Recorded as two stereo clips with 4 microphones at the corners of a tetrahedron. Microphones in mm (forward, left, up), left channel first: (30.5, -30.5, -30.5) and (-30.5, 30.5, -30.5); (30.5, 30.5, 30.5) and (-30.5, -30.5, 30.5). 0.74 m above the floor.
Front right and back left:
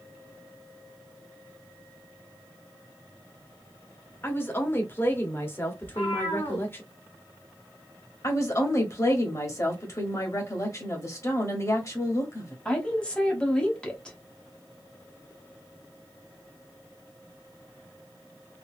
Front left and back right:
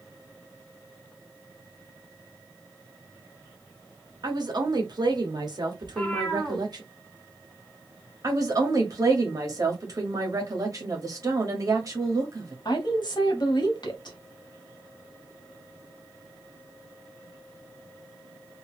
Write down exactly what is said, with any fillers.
I was only plaguing myself between my recollection. I was only plaguing myself between my recollection of the stone and the actual look of it. I didn't say I believed it.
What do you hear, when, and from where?
4.2 s a woman speaking: 105° right, 1.1 m
5.8 s a cat meowing: 35° right, 1.5 m
8.2 s a woman speaking: 95° right, 1.6 m
12.7 s a woman speaking: 30° left, 1.4 m